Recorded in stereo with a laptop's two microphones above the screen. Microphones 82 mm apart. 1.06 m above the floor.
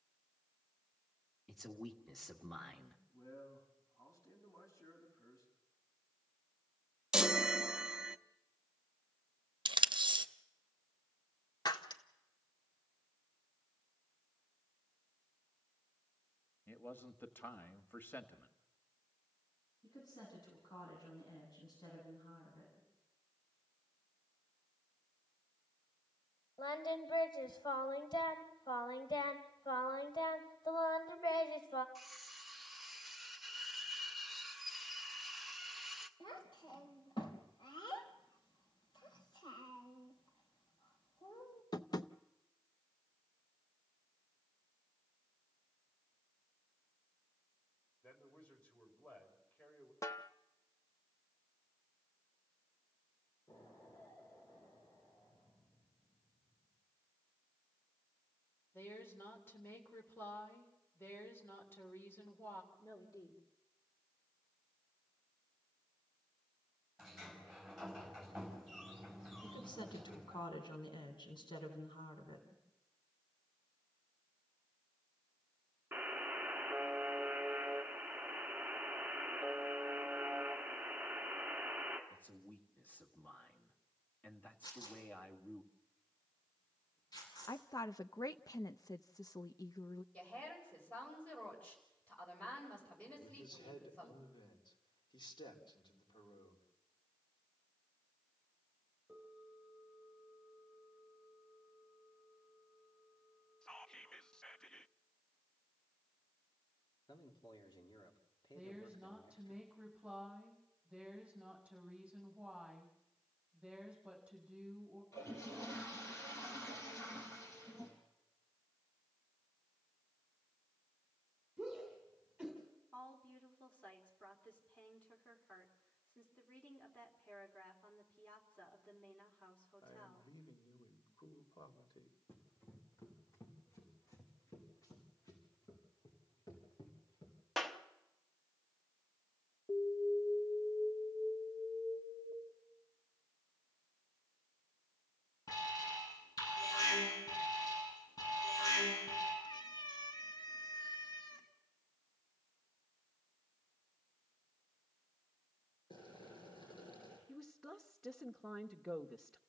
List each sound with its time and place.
1.5 s a man speaking: centre (ahead or behind), 1.6 m
3.1 s a man speaking: 45° left (ahead or behind), 6 m
7.1 s a chime: 10° right (ahead or behind), 0.6 m
9.7 s tape being pulled: 80° right, 0.6 m
11.7 s breaking glass: 60° left (ahead or behind), 1.5 m
16.7 s a man speaking: 25° left (ahead or behind), 1.7 m
19.8 s a woman speaking: 55° left (ahead or behind), 8.5 m
26.6 s singing: 65° left (ahead or behind), 2.5 m
31.9 s cutlery clinking: centre (ahead or behind), 0.8 m
36.2 s a child speaking: 80° left, 3.5 m
41.7 s tapping: 55° left (ahead or behind), 0.5 m
48.0 s a man speaking: 20° left (ahead or behind), 4 m
50.0 s a snare drum: 40° left (ahead or behind), 0.9 m
53.5 s an explosion: 45° left (ahead or behind), 4.5 m
58.7 s a woman speaking: 30° left (ahead or behind), 3.5 m
62.7 s a woman speaking: 55° left (ahead or behind), 2.5 m
67.0 s a sliding door: centre (ahead or behind), 5 m
69.4 s a woman speaking: 75° left (ahead or behind), 4 m
75.9 s a buzzer: 20° right (ahead or behind), 2.5 m
82.1 s a man speaking: 20° left (ahead or behind), 2 m
84.6 s tearing paper: 55° left (ahead or behind), 8 m
87.5 s a woman speaking: 45° left (ahead or behind), 0.5 m
90.1 s a woman speaking: 20° left (ahead or behind), 5 m
93.1 s a man speaking: 80° left, 3.5 m
99.1 s a bell: 5° right (ahead or behind), 6.5 m
103.6 s whispering: 10° left (ahead or behind), 0.5 m
107.1 s a man speaking: 70° left (ahead or behind), 2.5 m
108.5 s a woman speaking: 10° right (ahead or behind), 6.5 m
115.1 s a toilet flushing: 40° left (ahead or behind), 4.5 m
121.6 s a shout: 10° right (ahead or behind), 3.5 m
122.9 s a woman speaking: 20° left (ahead or behind), 3 m
129.8 s a man speaking: 65° left (ahead or behind), 2.5 m
132.3 s running footsteps: 30° left (ahead or behind), 3.5 m; by 137.3 s 55° left (ahead or behind), 6.5 m
137.6 s a clap: 5° left (ahead or behind), 1.1 m
139.7 s an alarm: 50° left (ahead or behind), 3.5 m
145.5 s an alarm: 45° left (ahead or behind), 9 m
149.4 s a cat meowing: 70° left (ahead or behind), 2.5 m
155.9 s boiling: 85° left, 8.5 m
157.3 s a woman speaking: centre (ahead or behind), 1.1 m